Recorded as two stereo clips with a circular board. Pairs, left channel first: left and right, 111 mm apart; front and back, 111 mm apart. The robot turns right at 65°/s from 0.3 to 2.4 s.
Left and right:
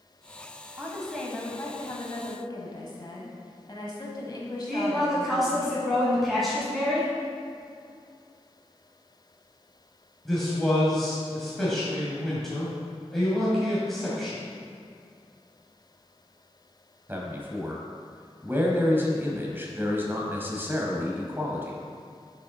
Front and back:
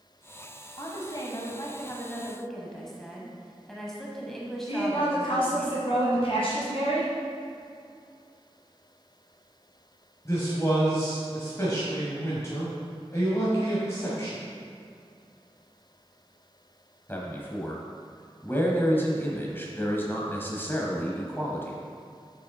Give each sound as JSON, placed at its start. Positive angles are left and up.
{"t": 0.8, "sound": "a woman speaking", "azimuth_deg": -20, "distance_m": 1.1}
{"t": 4.7, "sound": "a woman speaking", "azimuth_deg": 0, "distance_m": 1.8}
{"t": 10.2, "sound": "a man speaking", "azimuth_deg": 5, "distance_m": 1.5}
{"t": 17.1, "sound": "a man speaking", "azimuth_deg": -45, "distance_m": 1.0}